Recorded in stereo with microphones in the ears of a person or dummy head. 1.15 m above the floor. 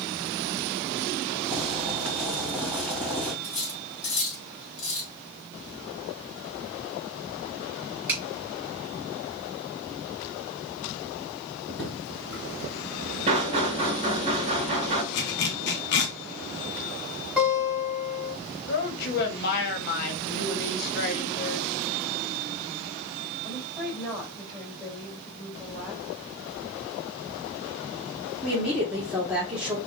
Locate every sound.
1.5 s boiling: centre (ahead or behind), 2.0 m
3.4 s cutlery clinking: 40° left (ahead or behind), 2 m
8.1 s a finger snap: 15° right (ahead or behind), 1.9 m
11.7 s footsteps: 10° left (ahead or behind), 1.2 m; by 13.2 s 15° right (ahead or behind), 1.2 m
13.3 s knocking: 35° right (ahead or behind), 1.5 m
15.1 s a zipper: 60° left (ahead or behind), 0.9 m
17.4 s a guitar: 5° right (ahead or behind), 3 m
18.7 s a woman speaking: 55° left (ahead or behind), 1.1 m
23.4 s a woman speaking: 5° right (ahead or behind), 2.5 m
28.4 s a woman speaking: 5° right (ahead or behind), 1.1 m